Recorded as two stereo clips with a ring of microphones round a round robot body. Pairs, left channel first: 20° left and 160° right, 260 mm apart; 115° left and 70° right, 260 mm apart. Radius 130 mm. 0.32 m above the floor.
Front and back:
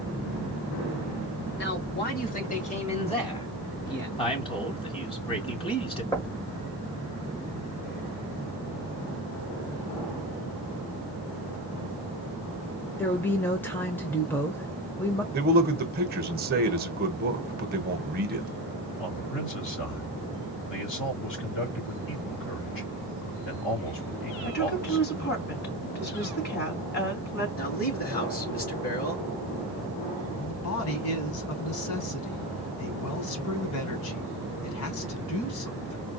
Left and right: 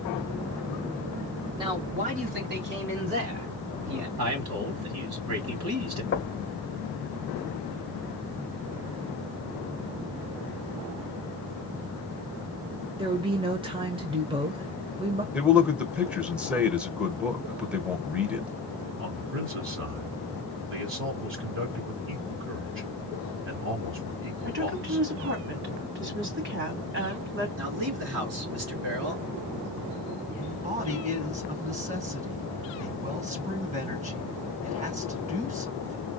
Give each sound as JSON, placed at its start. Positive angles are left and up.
{"t": 1.6, "sound": "a man speaking", "azimuth_deg": 0, "distance_m": 1.8}
{"t": 4.2, "sound": "a man speaking", "azimuth_deg": -45, "distance_m": 2.5}
{"t": 6.1, "sound": "knocking", "azimuth_deg": 95, "distance_m": 1.1}
{"t": 13.0, "sound": "a woman speaking", "azimuth_deg": -45, "distance_m": 0.8}
{"t": 15.3, "sound": "a man speaking", "azimuth_deg": -150, "distance_m": 1.0}
{"t": 19.0, "sound": "a man speaking", "azimuth_deg": -25, "distance_m": 3.5}
{"t": 24.4, "sound": "a woman speaking", "azimuth_deg": -25, "distance_m": 2.5}
{"t": 27.6, "sound": "a man speaking", "azimuth_deg": -35, "distance_m": 3.5}
{"t": 30.4, "sound": "a man speaking", "azimuth_deg": -5, "distance_m": 3.0}